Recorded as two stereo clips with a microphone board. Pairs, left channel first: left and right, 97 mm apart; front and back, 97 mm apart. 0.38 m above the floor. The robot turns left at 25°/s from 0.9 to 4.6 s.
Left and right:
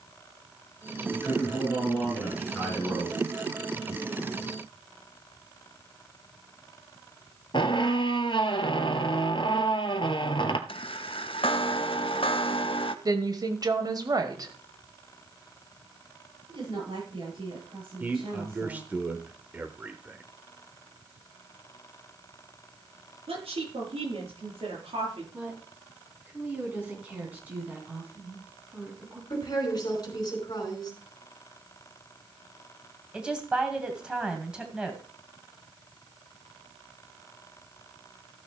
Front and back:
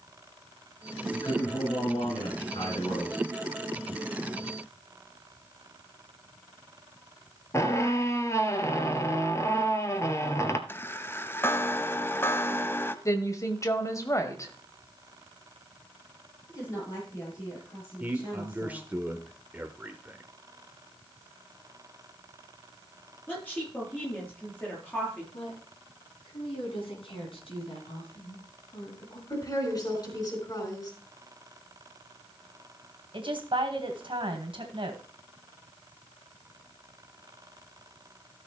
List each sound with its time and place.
1.1 s a man speaking: 35° left, 4 m; by 3.1 s 15° right, 4 m
7.5 s a squeak: 60° left, 1.0 m
10.7 s a chime: 65° left, 0.6 m
13.1 s a woman speaking: 50° right, 1.4 m
16.5 s a woman speaking: 55° right, 7 m
18.0 s a man speaking: 135° right, 0.8 m
23.3 s a woman speaking: 75° right, 6.5 m
25.3 s a woman speaking: 15° right, 3.5 m
29.3 s a woman speaking: 45° left, 4 m
33.1 s a woman speaking: 170° right, 2.5 m